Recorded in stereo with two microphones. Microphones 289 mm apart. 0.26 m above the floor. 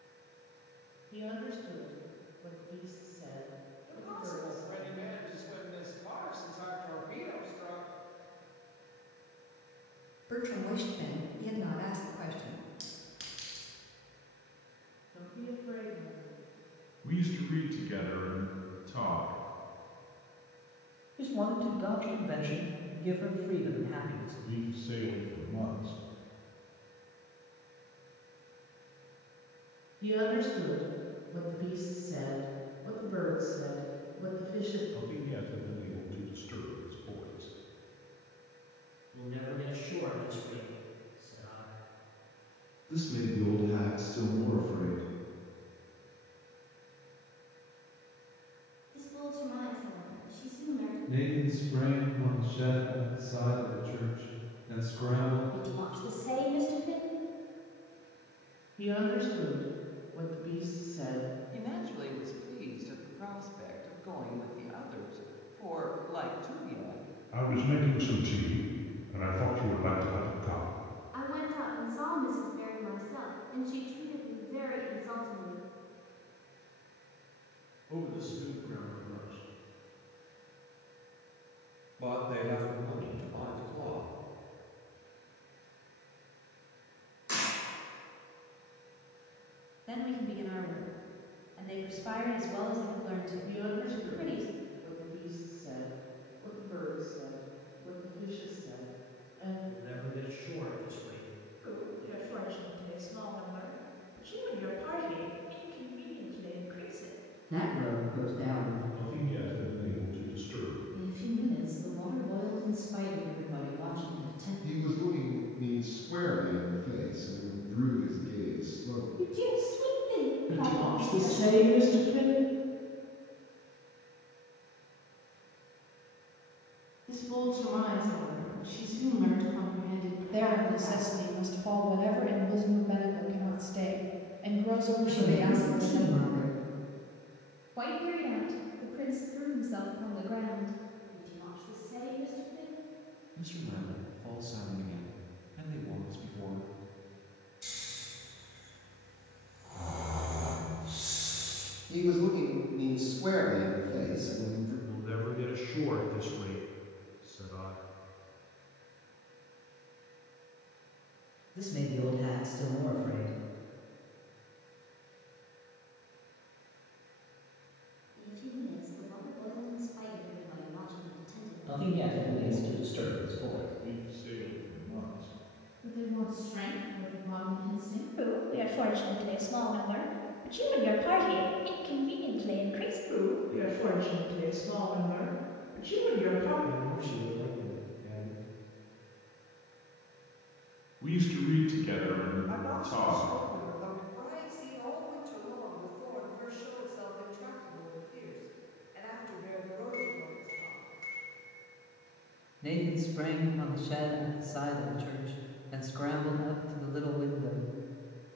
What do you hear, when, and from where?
1.1 s a woman speaking: 20° right (ahead or behind), 1.4 m
3.9 s a woman speaking: 20° left (ahead or behind), 1.0 m
10.3 s a woman speaking: 40° left (ahead or behind), 1.1 m
12.8 s a clink: 50° right (ahead or behind), 1.8 m
15.1 s a woman speaking: 20° left (ahead or behind), 1.1 m
17.0 s a man speaking: 50° left (ahead or behind), 1.5 m
21.2 s a man speaking: 5° right (ahead or behind), 1.2 m
24.4 s a man speaking: 15° left (ahead or behind), 1.3 m
30.0 s a woman speaking: 45° right (ahead or behind), 2.5 m
34.9 s a man speaking: 10° left (ahead or behind), 0.9 m
39.1 s a man speaking: 50° right (ahead or behind), 2 m
42.9 s a man speaking: 25° left (ahead or behind), 1.8 m
48.9 s a woman speaking: 30° left (ahead or behind), 2 m
51.1 s a man speaking: 25° right (ahead or behind), 2 m
55.5 s a woman speaking: 20° left (ahead or behind), 1.3 m
58.8 s a woman speaking: 5° left (ahead or behind), 1.8 m
61.5 s a woman speaking: centre (ahead or behind), 1.1 m
67.3 s a man speaking: 15° left (ahead or behind), 1.3 m
71.1 s a woman speaking: 10° right (ahead or behind), 2.5 m
77.9 s a man speaking: centre (ahead or behind), 1.5 m
82.0 s a man speaking: 35° right (ahead or behind), 1.3 m
87.3 s a dropped coin: 55° right (ahead or behind), 1.3 m
89.9 s a woman speaking: 5° right (ahead or behind), 1.6 m
93.5 s a woman speaking: 10° right (ahead or behind), 1.3 m
99.7 s a man speaking: 10° right (ahead or behind), 2.5 m
101.6 s a woman speaking: 50° left (ahead or behind), 2 m
107.5 s a man speaking: 55° right (ahead or behind), 2.5 m
108.9 s a man speaking: 15° right (ahead or behind), 2.5 m
110.9 s a woman speaking: 10° right (ahead or behind), 1.5 m
114.6 s a man speaking: 30° left (ahead or behind), 1.5 m
119.2 s a woman speaking: 15° right (ahead or behind), 2.5 m
120.5 s a woman speaking: 25° right (ahead or behind), 2 m
127.1 s a woman speaking: 5° left (ahead or behind), 2.0 m
130.3 s a woman speaking: 25° right (ahead or behind), 1.2 m
135.0 s a woman speaking: 45° left (ahead or behind), 1.8 m
137.8 s a woman speaking: 10° right (ahead or behind), 1.0 m
141.1 s a woman speaking: 35° right (ahead or behind), 1.4 m
143.4 s a man speaking: 25° right (ahead or behind), 1.0 m
147.6 s snoring: centre (ahead or behind), 1.3 m
151.9 s a man speaking: 15° right (ahead or behind), 1.2 m
154.8 s a man speaking: 5° right (ahead or behind), 1.8 m
161.6 s a man speaking: 30° left (ahead or behind), 1.3 m
168.2 s a woman speaking: 10° left (ahead or behind), 1.9 m
171.7 s a man speaking: 20° right (ahead or behind), 1.1 m
173.8 s a man speaking: 35° right (ahead or behind), 1.4 m
175.8 s a woman speaking: 45° right (ahead or behind), 2.0 m
178.2 s a woman speaking: 25° left (ahead or behind), 1.0 m
183.1 s a woman speaking: 35° left (ahead or behind), 1.9 m
186.6 s a man speaking: 45° right (ahead or behind), 2 m
191.0 s a man speaking: 25° left (ahead or behind), 1.3 m
192.5 s a woman speaking: 25° right (ahead or behind), 0.9 m
194.1 s a woman speaking: 30° left (ahead or behind), 1.3 m
199.9 s a microwave: 10° left (ahead or behind), 1.1 m
202.6 s a man speaking: 5° left (ahead or behind), 1.0 m